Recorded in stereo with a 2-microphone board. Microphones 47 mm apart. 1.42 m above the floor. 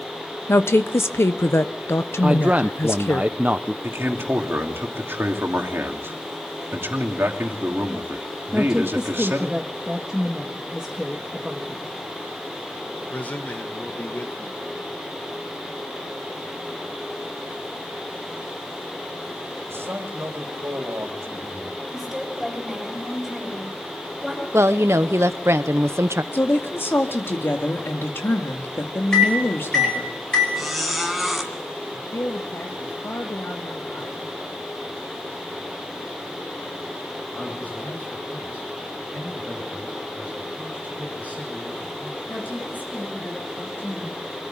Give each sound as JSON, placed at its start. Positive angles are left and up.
{"t": 0.5, "sound": "a woman speaking", "side_deg": 60, "distance_m": 0.9}
{"t": 2.2, "sound": "a man speaking", "side_deg": -35, "distance_m": 0.6}
{"t": 3.8, "sound": "a man speaking", "side_deg": -55, "distance_m": 2.5}
{"t": 8.5, "sound": "a woman speaking", "side_deg": -20, "distance_m": 1.6}
{"t": 13.1, "sound": "a man speaking", "side_deg": 40, "distance_m": 1.7}
{"t": 19.7, "sound": "a man speaking", "side_deg": -70, "distance_m": 3.5}
{"t": 21.9, "sound": "a woman speaking", "side_deg": 0, "distance_m": 9.5}
{"t": 24.5, "sound": "a woman speaking", "side_deg": -70, "distance_m": 0.9}
{"t": 26.3, "sound": "a woman speaking", "side_deg": 55, "distance_m": 2.0}
{"t": 29.1, "sound": "a microwave", "side_deg": 15, "distance_m": 5.5}
{"t": 30.6, "sound": "a squeak", "side_deg": -5, "distance_m": 3.0}
{"t": 31.9, "sound": "a man speaking", "side_deg": 75, "distance_m": 2.5}
{"t": 37.4, "sound": "a man speaking", "side_deg": 35, "distance_m": 7.5}
{"t": 42.3, "sound": "a woman speaking", "side_deg": 40, "distance_m": 8.5}